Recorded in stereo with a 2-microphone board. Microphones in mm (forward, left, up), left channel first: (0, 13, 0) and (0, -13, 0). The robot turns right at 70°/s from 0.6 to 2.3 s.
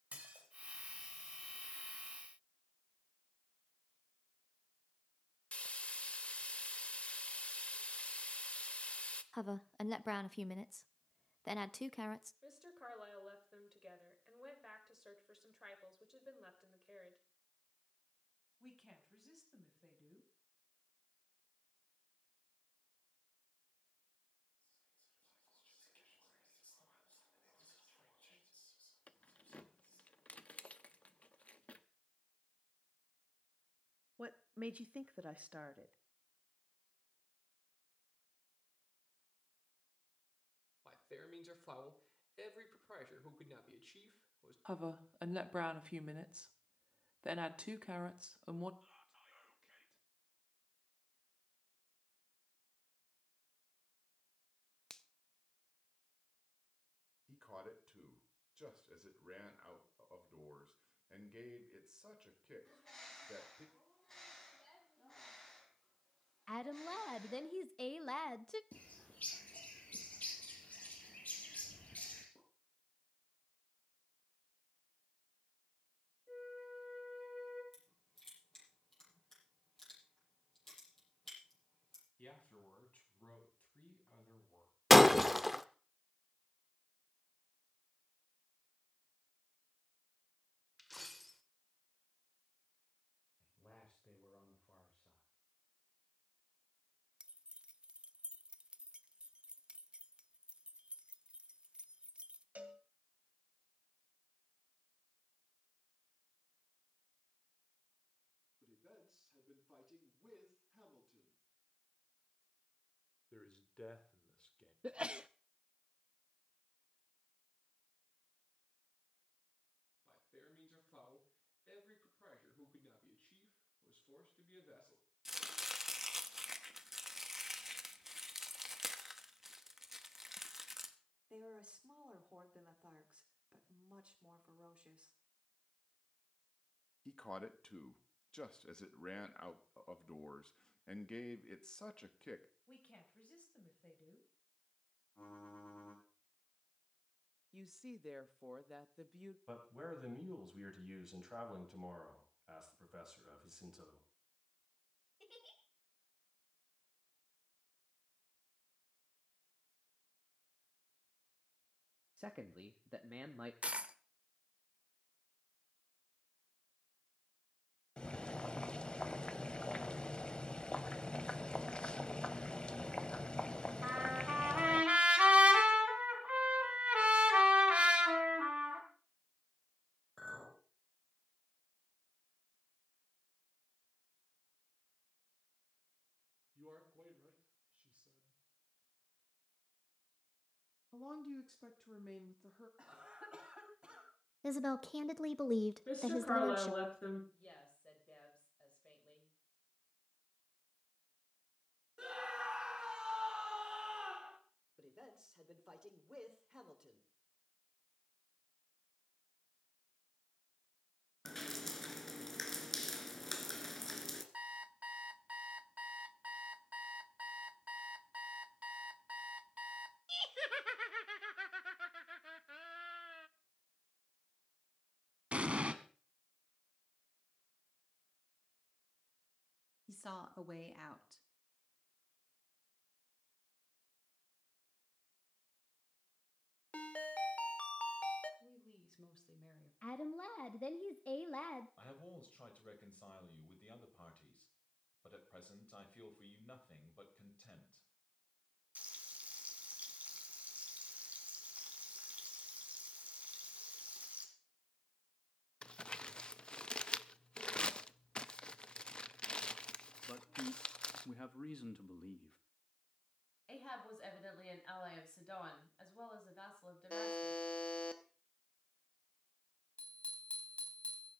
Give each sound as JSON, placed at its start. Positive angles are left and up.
{"t": 0.1, "sound": "dishes clattering", "side_deg": -85, "distance_m": 2.5}
{"t": 5.5, "sound": "frying", "side_deg": 60, "distance_m": 0.7}
{"t": 9.3, "sound": "a woman speaking", "side_deg": 5, "distance_m": 0.5}
{"t": 12.4, "sound": "a woman speaking", "side_deg": -15, "distance_m": 3.5}
{"t": 18.6, "sound": "a woman speaking", "side_deg": 0, "distance_m": 5.0}
{"t": 24.6, "sound": "whispering", "side_deg": 70, "distance_m": 6.0}
{"t": 29.1, "sound": "keys jangling", "side_deg": 65, "distance_m": 0.7}
{"t": 34.2, "sound": "a woman speaking", "side_deg": -65, "distance_m": 0.9}
{"t": 40.9, "sound": "a man speaking", "side_deg": 5, "distance_m": 3.0}
{"t": 44.6, "sound": "a woman speaking", "side_deg": -50, "distance_m": 1.2}
{"t": 48.8, "sound": "whispering", "side_deg": -20, "distance_m": 1.6}
{"t": 54.9, "sound": "a finger snap", "side_deg": 25, "distance_m": 0.6}
{"t": 57.3, "sound": "a man speaking", "side_deg": -25, "distance_m": 2.5}
{"t": 62.6, "sound": "a bird", "side_deg": 20, "distance_m": 6.0}
{"t": 66.5, "sound": "a woman speaking", "side_deg": 20, "distance_m": 0.6}
{"t": 68.7, "sound": "a bird", "side_deg": 80, "distance_m": 4.0}
{"t": 72.3, "sound": "a pop", "side_deg": 80, "distance_m": 8.0}
{"t": 76.3, "sound": "a flute", "side_deg": 15, "distance_m": 9.0}
{"t": 77.7, "sound": "crushing", "side_deg": 15, "distance_m": 8.5}
{"t": 82.2, "sound": "a man speaking", "side_deg": 75, "distance_m": 5.5}
{"t": 84.9, "sound": "breaking glass", "side_deg": -5, "distance_m": 0.7}
{"t": 90.8, "sound": "a dropped coin", "side_deg": 5, "distance_m": 0.7}
{"t": 93.4, "sound": "a man speaking", "side_deg": 50, "distance_m": 3.0}
{"t": 97.2, "sound": "keys jangling", "side_deg": -45, "distance_m": 0.5}
{"t": 102.5, "sound": "a cowbell", "side_deg": -85, "distance_m": 2.0}
{"t": 108.6, "sound": "a man speaking", "side_deg": -15, "distance_m": 7.5}
{"t": 113.3, "sound": "a man speaking", "side_deg": 40, "distance_m": 2.0}
{"t": 114.8, "sound": "a sneeze", "side_deg": -45, "distance_m": 0.6}
{"t": 120.0, "sound": "a man speaking", "side_deg": 60, "distance_m": 8.5}
{"t": 125.2, "sound": "chopping", "side_deg": -15, "distance_m": 1.2}
{"t": 131.3, "sound": "a woman speaking", "side_deg": -50, "distance_m": 3.0}
{"t": 137.1, "sound": "a man speaking", "side_deg": 30, "distance_m": 1.3}
{"t": 142.7, "sound": "a woman speaking", "side_deg": 60, "distance_m": 4.5}
{"t": 145.2, "sound": "typing on a keyboard", "side_deg": 65, "distance_m": 7.5}
{"t": 147.5, "sound": "a woman speaking", "side_deg": -15, "distance_m": 0.8}
{"t": 149.5, "sound": "a man speaking", "side_deg": -20, "distance_m": 4.5}
{"t": 155.2, "sound": "a giggle", "side_deg": 0, "distance_m": 3.0}
{"t": 162.2, "sound": "a man speaking", "side_deg": -65, "distance_m": 0.8}
{"t": 163.6, "sound": "a dropped coin", "side_deg": -60, "distance_m": 0.8}
{"t": 168.0, "sound": "boiling", "side_deg": 45, "distance_m": 0.7}
{"t": 173.8, "sound": "a trumpet", "side_deg": -65, "distance_m": 3.5}
{"t": 180.2, "sound": "a clink", "side_deg": 15, "distance_m": 7.0}
{"t": 186.6, "sound": "a man speaking", "side_deg": -70, "distance_m": 3.0}
{"t": 190.9, "sound": "a woman speaking", "side_deg": 15, "distance_m": 1.3}
{"t": 192.8, "sound": "a cough", "side_deg": -40, "distance_m": 6.5}
{"t": 194.4, "sound": "a woman speaking", "side_deg": 5, "distance_m": 0.6}
{"t": 195.9, "sound": "a woman speaking", "side_deg": 60, "distance_m": 9.5}
{"t": 197.3, "sound": "a woman speaking", "side_deg": 60, "distance_m": 4.5}
{"t": 202.0, "sound": "a scream", "side_deg": -30, "distance_m": 2.5}
{"t": 204.8, "sound": "a man speaking", "side_deg": -25, "distance_m": 3.0}
{"t": 211.2, "sound": "dripping", "side_deg": 15, "distance_m": 1.8}
{"t": 214.3, "sound": "an alarm clock", "side_deg": -70, "distance_m": 0.8}
{"t": 220.1, "sound": "laughter", "side_deg": -10, "distance_m": 0.6}
{"t": 225.3, "sound": "an explosion", "side_deg": -55, "distance_m": 1.1}
{"t": 229.9, "sound": "a woman speaking", "side_deg": 0, "distance_m": 1.1}
{"t": 236.7, "sound": "a ringtone", "side_deg": 70, "distance_m": 1.4}
{"t": 238.4, "sound": "a woman speaking", "side_deg": 30, "distance_m": 3.0}
{"t": 239.8, "sound": "a woman speaking", "side_deg": 60, "distance_m": 0.8}
{"t": 241.8, "sound": "a man speaking", "side_deg": 65, "distance_m": 3.5}
{"t": 248.8, "sound": "frying", "side_deg": -85, "distance_m": 2.5}
{"t": 255.6, "sound": "crumpling", "side_deg": 40, "distance_m": 0.6}
{"t": 260.1, "sound": "a man speaking", "side_deg": 40, "distance_m": 1.0}
{"t": 263.5, "sound": "a woman speaking", "side_deg": 35, "distance_m": 4.0}
{"t": 266.9, "sound": "a buzzer", "side_deg": 60, "distance_m": 1.0}
{"t": 269.8, "sound": "a bicycle bell", "side_deg": 65, "distance_m": 4.0}